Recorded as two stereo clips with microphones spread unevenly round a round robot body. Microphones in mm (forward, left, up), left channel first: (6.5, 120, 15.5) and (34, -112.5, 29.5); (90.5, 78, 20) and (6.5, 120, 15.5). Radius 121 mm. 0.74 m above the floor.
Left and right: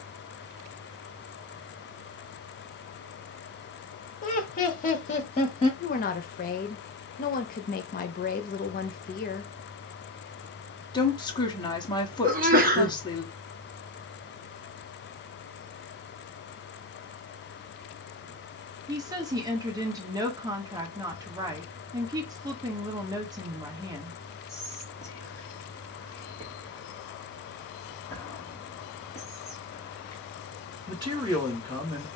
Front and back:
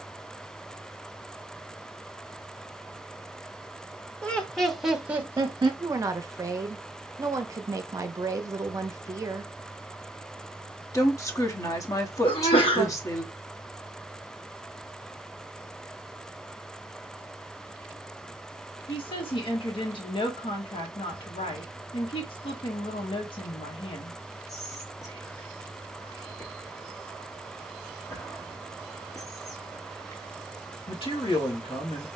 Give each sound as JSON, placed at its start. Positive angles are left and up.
{"t": 4.2, "sound": "laughter", "azimuth_deg": 50, "distance_m": 1.4}
{"t": 5.8, "sound": "a woman speaking", "azimuth_deg": 120, "distance_m": 0.7}
{"t": 10.9, "sound": "a woman speaking", "azimuth_deg": 30, "distance_m": 1.3}
{"t": 12.2, "sound": "a sneeze", "azimuth_deg": -35, "distance_m": 1.4}
{"t": 18.9, "sound": "a woman speaking", "azimuth_deg": -10, "distance_m": 1.8}
{"t": 24.5, "sound": "whispering", "azimuth_deg": 20, "distance_m": 1.9}
{"t": 30.9, "sound": "a man speaking", "azimuth_deg": -10, "distance_m": 2.5}